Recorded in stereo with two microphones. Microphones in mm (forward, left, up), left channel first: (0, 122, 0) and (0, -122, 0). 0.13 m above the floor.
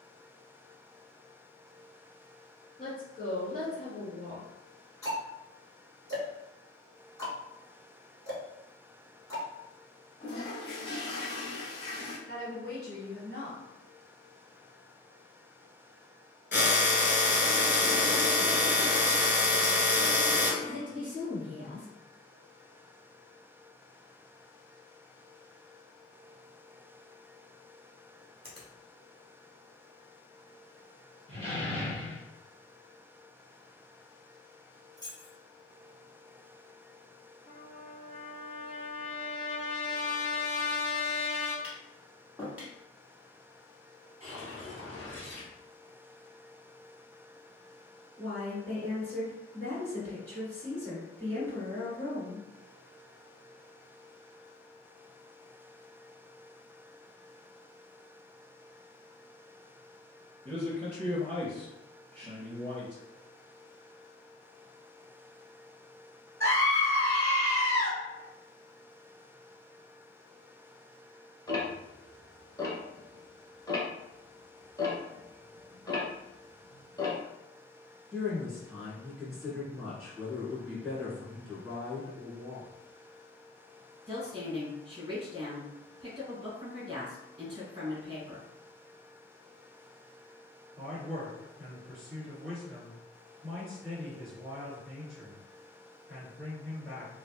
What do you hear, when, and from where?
2.8 s a woman speaking: 30° left (ahead or behind), 1.6 m
5.0 s ticking: 15° left (ahead or behind), 1.7 m
10.2 s a toilet flushing: 20° left (ahead or behind), 1.2 m
12.3 s a woman speaking: 35° left (ahead or behind), 1.5 m
16.5 s a drill: 45° left (ahead or behind), 0.6 m
20.6 s a woman speaking: 5° right (ahead or behind), 1.7 m
28.4 s a finger snap: 20° right (ahead or behind), 1.0 m
31.3 s a door slam: 20° left (ahead or behind), 1.9 m
35.0 s keys jangling: 15° right (ahead or behind), 1.4 m
37.5 s a trumpet: 5° left (ahead or behind), 1.7 m
41.6 s tapping: 5° right (ahead or behind), 1.1 m
44.2 s a whoosh: 30° right (ahead or behind), 1.2 m
48.2 s a woman speaking: 10° left (ahead or behind), 2.0 m
60.5 s a man speaking: 30° right (ahead or behind), 1.9 m
66.4 s a scream: 10° left (ahead or behind), 1.5 m
71.5 s ticking: 15° left (ahead or behind), 0.7 m
78.1 s a woman speaking: centre (ahead or behind), 1.4 m
84.1 s a woman speaking: 20° right (ahead or behind), 1.3 m
90.8 s a man speaking: centre (ahead or behind), 2.0 m